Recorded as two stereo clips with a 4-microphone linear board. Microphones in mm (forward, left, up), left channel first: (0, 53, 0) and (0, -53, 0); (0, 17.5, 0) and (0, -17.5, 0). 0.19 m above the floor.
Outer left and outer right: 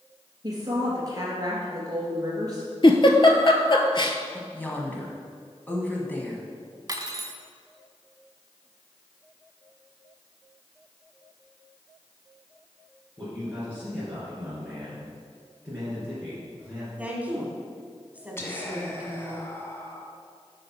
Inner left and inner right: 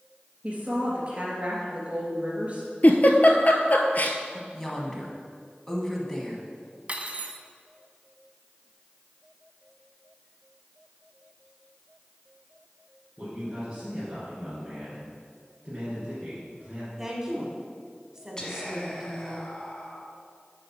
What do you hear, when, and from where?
0.4 s a woman speaking: 35° right (ahead or behind), 3 m
2.8 s a giggle: 45° left (ahead or behind), 0.7 m
4.3 s a woman speaking: 15° left (ahead or behind), 1.2 m
6.9 s cutlery clinking: 35° right (ahead or behind), 0.6 m
13.2 s a man speaking: 10° right (ahead or behind), 2.5 m
17.0 s a woman speaking: 15° right (ahead or behind), 1.3 m
18.4 s whispering: 20° left (ahead or behind), 1.4 m